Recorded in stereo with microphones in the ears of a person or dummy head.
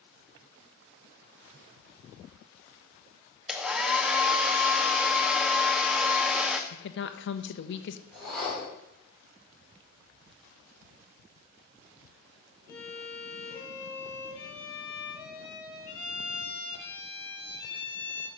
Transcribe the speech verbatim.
I could not come to the weakest...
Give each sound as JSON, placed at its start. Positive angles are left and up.
{"t": 3.5, "sound": "a hair dryer", "side_deg": -5, "distance_m": 1.2}
{"t": 6.7, "sound": "a woman speaking", "side_deg": 55, "distance_m": 1.0}
{"t": 8.1, "sound": "a whoosh", "side_deg": 0, "distance_m": 6.0}
{"t": 12.7, "sound": "a violin", "side_deg": 15, "distance_m": 5.5}